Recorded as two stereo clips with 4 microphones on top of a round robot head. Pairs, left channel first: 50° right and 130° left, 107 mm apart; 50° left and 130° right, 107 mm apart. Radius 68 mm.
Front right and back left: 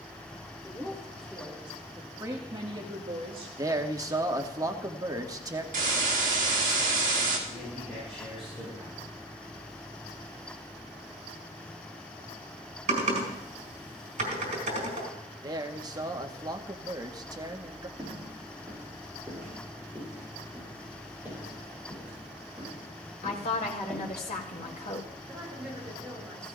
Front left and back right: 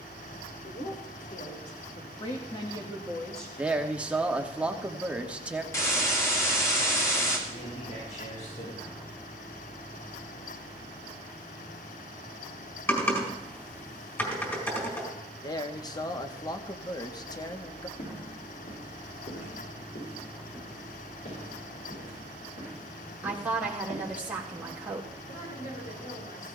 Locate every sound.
0.6 s a woman speaking: 35° left, 2.5 m; by 3.5 s 130° left, 1.5 m
3.6 s a man speaking: 160° left, 1.2 m
5.7 s a hiss: 110° left, 3 m
7.5 s a man speaking: 45° left, 8.5 m
12.9 s typing on a keyboard: 115° left, 4.5 m
15.4 s a man speaking: 90° left, 0.9 m
18.0 s footsteps: 65° left, 5.5 m; by 24.2 s 50° left, 12 m
23.2 s a woman speaking: 55° right, 3 m
25.3 s a woman speaking: 45° left, 8 m